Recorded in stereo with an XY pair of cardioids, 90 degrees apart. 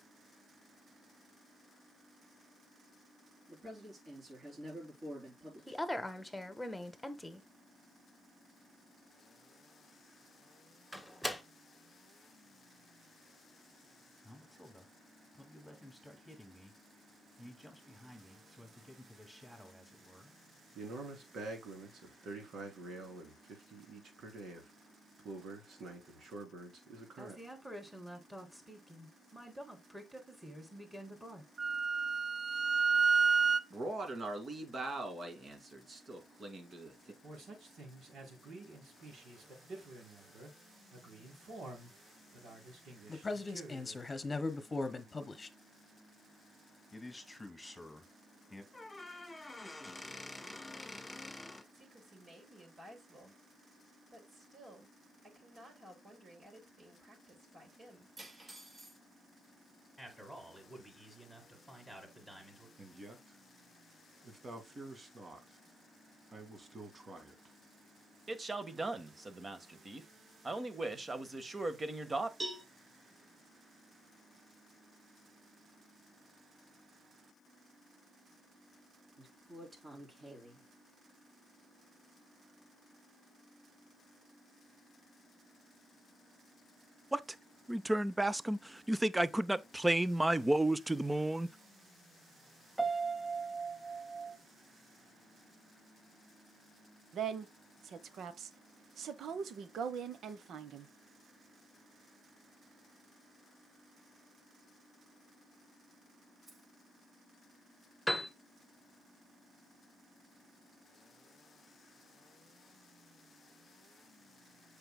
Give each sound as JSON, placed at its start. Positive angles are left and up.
{"t": 3.5, "sound": "a man speaking", "azimuth_deg": -35, "distance_m": 4.5}
{"t": 5.7, "sound": "a woman speaking", "azimuth_deg": 10, "distance_m": 1.5}
{"t": 10.9, "sound": "a door slam", "azimuth_deg": 0, "distance_m": 1.4}
{"t": 14.2, "sound": "a man speaking", "azimuth_deg": 5, "distance_m": 3.0}
{"t": 20.8, "sound": "a man speaking", "azimuth_deg": -65, "distance_m": 3.0}
{"t": 27.2, "sound": "a woman speaking", "azimuth_deg": -5, "distance_m": 3.5}
{"t": 31.6, "sound": "a flute", "azimuth_deg": -30, "distance_m": 0.5}
{"t": 33.7, "sound": "a man speaking", "azimuth_deg": -45, "distance_m": 2.5}
{"t": 37.2, "sound": "a man speaking", "azimuth_deg": -70, "distance_m": 5.0}
{"t": 43.1, "sound": "a man speaking", "azimuth_deg": 25, "distance_m": 1.2}
{"t": 46.9, "sound": "a man speaking", "azimuth_deg": 15, "distance_m": 2.0}
{"t": 48.7, "sound": "a squeak", "azimuth_deg": 20, "distance_m": 1.9}
{"t": 51.7, "sound": "a woman speaking", "azimuth_deg": -50, "distance_m": 6.0}
{"t": 58.2, "sound": "cutlery clinking", "azimuth_deg": -35, "distance_m": 3.5}
{"t": 60.0, "sound": "a man speaking", "azimuth_deg": -10, "distance_m": 4.5}
{"t": 62.8, "sound": "a man speaking", "azimuth_deg": -35, "distance_m": 2.0}
{"t": 68.3, "sound": "a man speaking", "azimuth_deg": -30, "distance_m": 1.4}
{"t": 72.4, "sound": "a cowbell", "azimuth_deg": -30, "distance_m": 2.5}
{"t": 79.2, "sound": "a woman speaking", "azimuth_deg": -25, "distance_m": 4.0}
{"t": 87.1, "sound": "a man speaking", "azimuth_deg": -10, "distance_m": 0.6}
{"t": 92.8, "sound": "a piano", "azimuth_deg": -10, "distance_m": 0.8}
{"t": 97.1, "sound": "a woman speaking", "azimuth_deg": -65, "distance_m": 1.1}
{"t": 106.5, "sound": "keys jangling", "azimuth_deg": -45, "distance_m": 5.0}
{"t": 108.1, "sound": "a piano", "azimuth_deg": 0, "distance_m": 2.5}